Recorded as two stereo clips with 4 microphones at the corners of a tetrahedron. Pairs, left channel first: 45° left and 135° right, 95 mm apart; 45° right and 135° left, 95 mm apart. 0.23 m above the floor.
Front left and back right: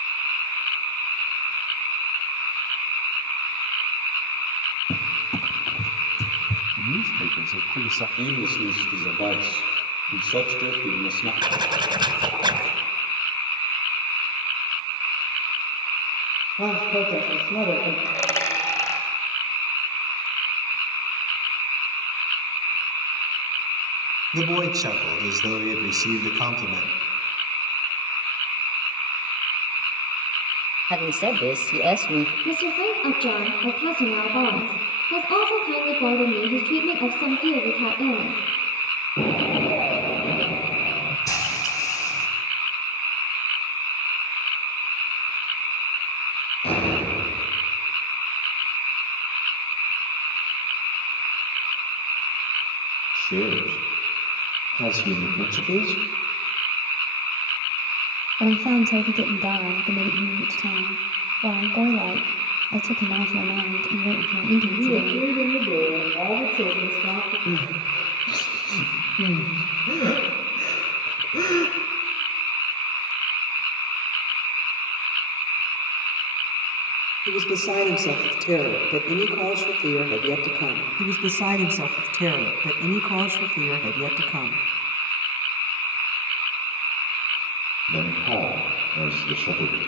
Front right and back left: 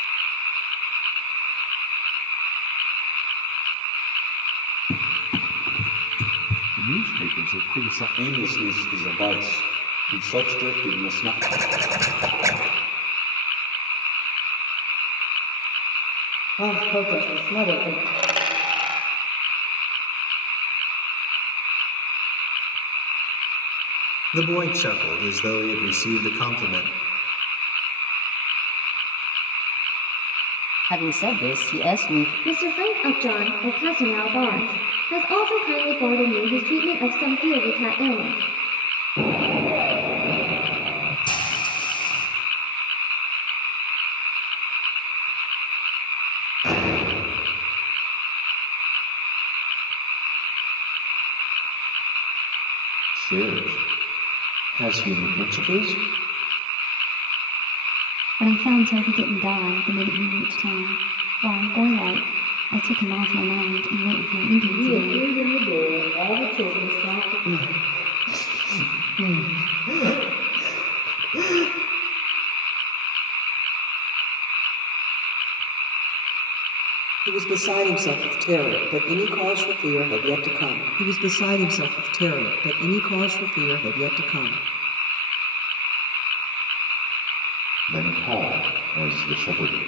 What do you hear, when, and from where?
4.9 s a cupboard door: 5° left, 0.9 m
6.8 s a man speaking: 100° right, 1.2 m
8.2 s a man speaking: 80° left, 5 m
11.4 s a zipper: 170° right, 3.5 m
16.6 s a man speaking: 10° left, 6 m
18.1 s a dropped coin: 105° left, 4.5 m
24.3 s a man speaking: 100° right, 2.5 m
30.9 s a woman speaking: 80° right, 1.0 m
32.5 s a woman speaking: 30° left, 3 m
39.2 s an explosion: 60° left, 3 m
41.3 s frying: 10° right, 6 m
46.6 s an explosion: 45° left, 8 m
53.1 s a man speaking: 85° left, 4.5 m
58.4 s a woman speaking: 160° right, 1.2 m
64.6 s a woman speaking: 25° right, 7 m
67.5 s crying: 5° left, 4.5 m
77.3 s a woman speaking: 95° left, 5 m
81.0 s a woman speaking: 75° right, 1.8 m
87.9 s a man speaking: 60° left, 9 m